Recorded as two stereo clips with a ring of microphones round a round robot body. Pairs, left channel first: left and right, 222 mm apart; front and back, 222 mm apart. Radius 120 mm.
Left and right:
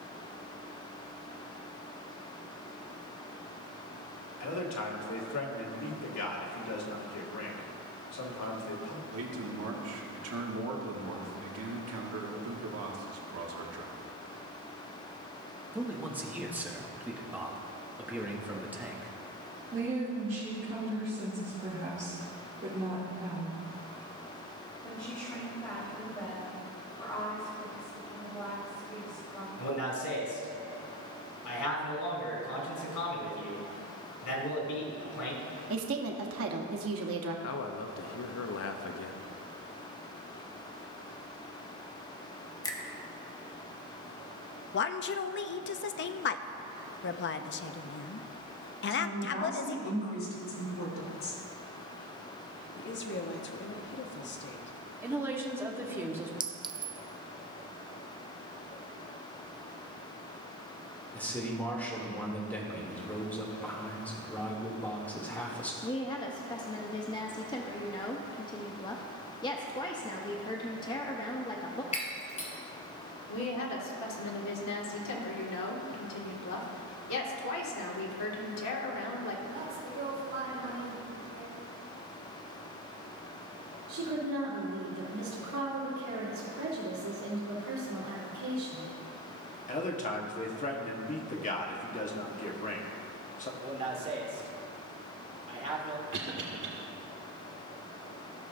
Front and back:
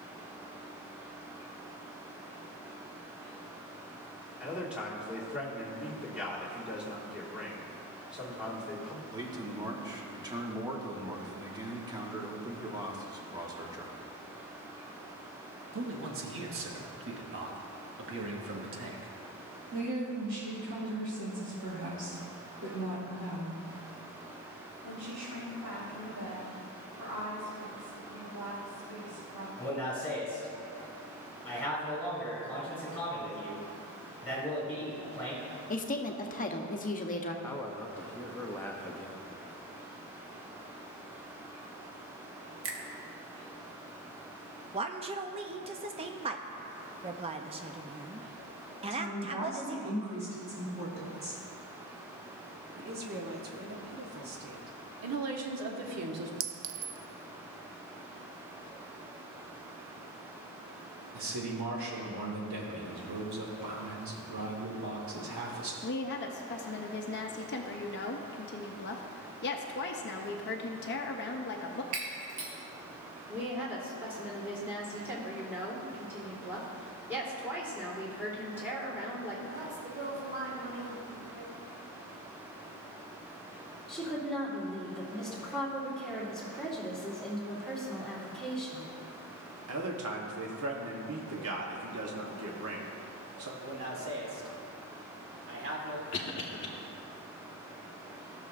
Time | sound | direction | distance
4.4 | a man speaking | 95° left | 1.7 m
9.1 | a man speaking | 105° right | 1.5 m
15.7 | a man speaking | 170° right | 1.4 m
19.7 | a woman speaking | 150° right | 2.5 m
24.8 | a woman speaking | 160° left | 3 m
29.6 | a man speaking | 85° left | 3.5 m
35.7 | a woman speaking | 55° right | 0.9 m
37.4 | a man speaking | 80° left | 0.6 m
42.6 | a finger snap | 160° left | 1.0 m
44.7 | a woman speaking | 115° left | 0.5 m
48.9 | a woman speaking | 115° left | 2.5 m
52.8 | a woman speaking | 130° left | 1.1 m
55.0 | a woman speaking | 170° right | 1.4 m
56.4 | a clink | 160° right | 0.6 m
61.1 | a man speaking | 175° left | 2.5 m
65.8 | a woman speaking | 20° left | 0.6 m
71.9 | breaking glass | 150° left | 2 m
73.3 | a woman speaking | 95° left | 1.8 m
79.5 | a woman speaking | 125° right | 3.5 m
83.9 | a woman speaking | 90° right | 2.5 m
89.7 | a man speaking | 150° left | 1.2 m
93.6 | a man speaking | 150° right | 2.5 m
96.1 | a cough | 55° right | 1.7 m